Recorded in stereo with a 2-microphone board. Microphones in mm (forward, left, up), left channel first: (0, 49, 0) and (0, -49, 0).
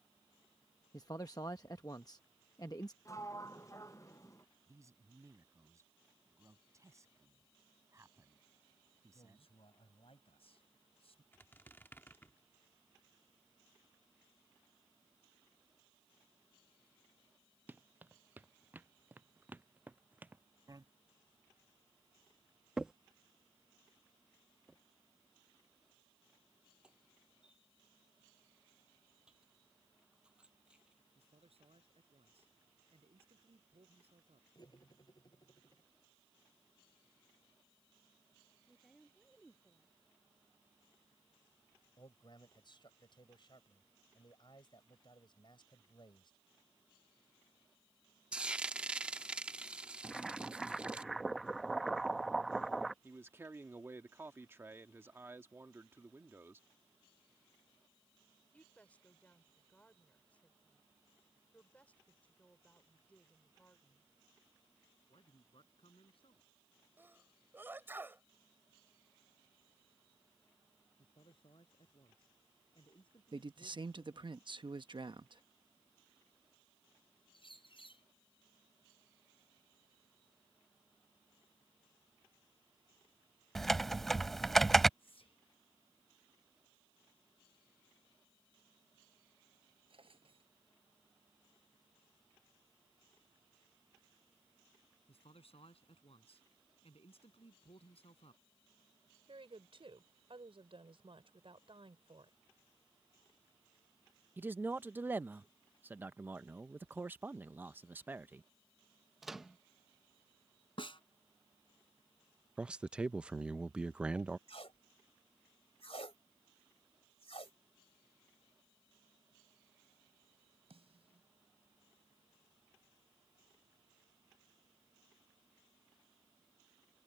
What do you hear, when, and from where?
0.9 s a man speaking: 40° left (ahead or behind)
3.0 s a sliding door: 35° left (ahead or behind)
4.7 s a man speaking: 30° right (ahead or behind)
9.1 s a man speaking: 75° left (ahead or behind)
11.3 s a squeak: 20° left (ahead or behind)
17.7 s running footsteps: 20° right (ahead or behind); by 20.4 s 15° right (ahead or behind)
20.7 s a bicycle bell: 40° right (ahead or behind)
22.8 s a crack: 5° right (ahead or behind)
24.7 s a crack: 10° right (ahead or behind)
31.1 s a man speaking: 90° right
34.5 s cutlery clinking: 45° left (ahead or behind)
38.7 s a woman speaking: centre (ahead or behind)
42.0 s a man speaking: 55° left (ahead or behind)
48.3 s frying: 10° right (ahead or behind)
50.0 s boiling: centre (ahead or behind)
53.0 s a man speaking: 25° right (ahead or behind)
58.5 s a woman speaking: 15° left (ahead or behind)
65.1 s a man speaking: 65° left (ahead or behind)
67.0 s a sneeze: 20° right (ahead or behind)
71.0 s a man speaking: 55° left (ahead or behind)
73.3 s a man speaking: 55° right (ahead or behind)
77.3 s a bird: 60° left (ahead or behind)
83.5 s typing on a keyboard: centre (ahead or behind)
85.0 s whispering: 65° left (ahead or behind)
89.9 s a drawer: 65° right (ahead or behind)
95.1 s a man speaking: 80° left
99.3 s a woman speaking: 65° right (ahead or behind)
104.4 s a man speaking: 20° right (ahead or behind)
109.2 s a microwave: centre (ahead or behind)
110.8 s a snare drum: 60° left (ahead or behind)
112.6 s a man speaking: 10° right (ahead or behind)
114.5 s tape being pulled: 90° left
120.7 s a snare drum: 85° right